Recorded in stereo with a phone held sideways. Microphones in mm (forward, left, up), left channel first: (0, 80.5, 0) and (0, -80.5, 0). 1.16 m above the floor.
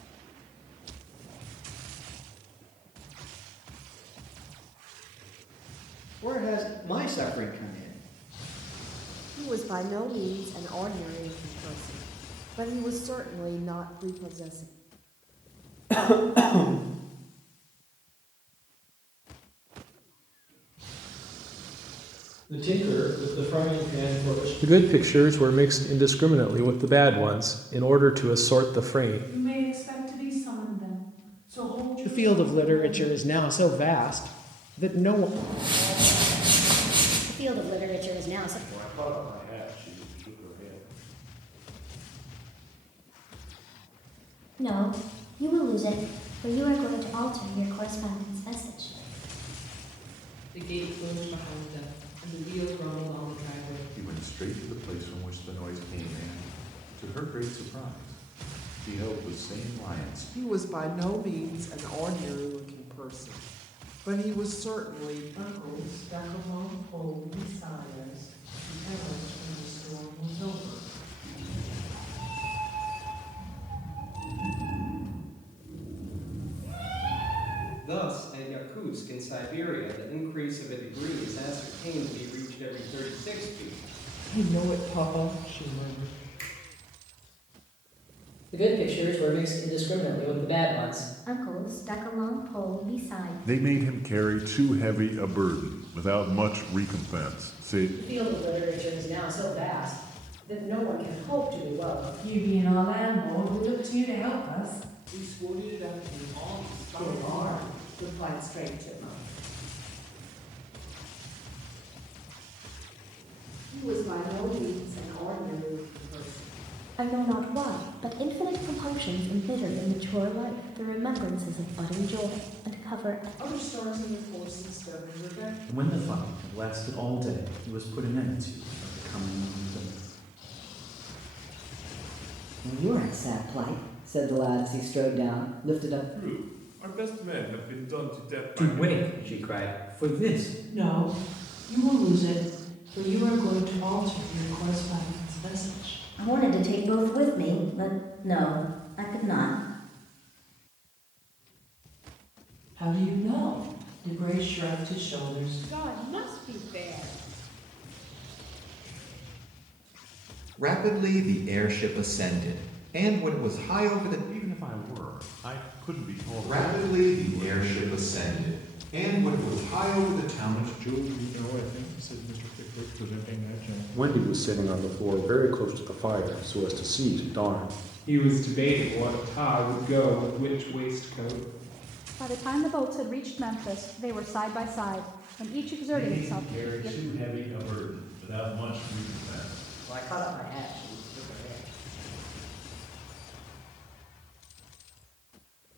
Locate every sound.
6.2 s a man speaking: 65° left (ahead or behind), 1.2 m
9.4 s a woman speaking: 25° right (ahead or behind), 0.8 m
15.9 s a cough: 10° left (ahead or behind), 0.9 m
22.5 s a man speaking: 35° right (ahead or behind), 3.5 m
24.6 s a man speaking: 20° right (ahead or behind), 0.5 m
29.3 s a woman speaking: 80° right, 3.5 m
32.0 s a woman speaking: 60° left (ahead or behind), 0.6 m
35.4 s a whoosh: 30° right (ahead or behind), 1.0 m
37.3 s a woman speaking: 50° right (ahead or behind), 1.0 m
38.7 s a man speaking: 65° right (ahead or behind), 1.4 m
44.6 s a woman speaking: 25° left (ahead or behind), 1.7 m
50.5 s a woman speaking: 85° left, 3 m
54.0 s a man speaking: 20° left (ahead or behind), 1.5 m
60.4 s a woman speaking: centre (ahead or behind), 1.1 m
65.3 s a woman speaking: 55° right (ahead or behind), 5 m
71.2 s a cat meowing: 60° right (ahead or behind), 4.5 m
77.8 s a man speaking: 85° left, 2 m
84.3 s a woman speaking: 55° left (ahead or behind), 1.0 m
86.4 s a finger snap: 70° right (ahead or behind), 2 m
88.5 s a man speaking: 45° left (ahead or behind), 3.5 m
91.3 s a woman speaking: 10° left (ahead or behind), 1.7 m
93.5 s a man speaking: 15° right (ahead or behind), 0.6 m
98.0 s a woman speaking: 60° right (ahead or behind), 4 m
102.2 s a woman speaking: 30° left (ahead or behind), 5 m
105.1 s a man speaking: 65° right (ahead or behind), 3 m
107.0 s a woman speaking: 65° left (ahead or behind), 2.5 m
113.7 s a woman speaking: 70° right (ahead or behind), 3 m
117.0 s a woman speaking: 30° right (ahead or behind), 1.1 m
123.4 s a woman speaking: 35° left (ahead or behind), 3.5 m
125.7 s a man speaking: 15° right (ahead or behind), 1.2 m
132.6 s a man speaking: 40° right (ahead or behind), 0.8 m
136.2 s a man speaking: 80° right, 1.5 m
138.6 s a man speaking: 10° left (ahead or behind), 1.3 m
140.7 s a woman speaking: 70° right (ahead or behind), 4 m
146.2 s a woman speaking: 75° left (ahead or behind), 2.0 m
152.8 s a woman speaking: 40° right (ahead or behind), 4.5 m
155.6 s a woman speaking: 50° right (ahead or behind), 1.2 m
160.6 s a man speaking: 80° right, 1.2 m
164.3 s a man speaking: 10° right (ahead or behind), 0.8 m
166.4 s a man speaking: 45° right (ahead or behind), 3 m
170.8 s a man speaking: 65° left (ahead or behind), 1.1 m
173.9 s a man speaking: 25° right (ahead or behind), 0.9 m
178.1 s a man speaking: 80° left, 2 m
182.2 s a woman speaking: 5° left (ahead or behind), 0.6 m
185.9 s a man speaking: 70° right (ahead or behind), 4.5 m
189.9 s a man speaking: 20° left (ahead or behind), 1.7 m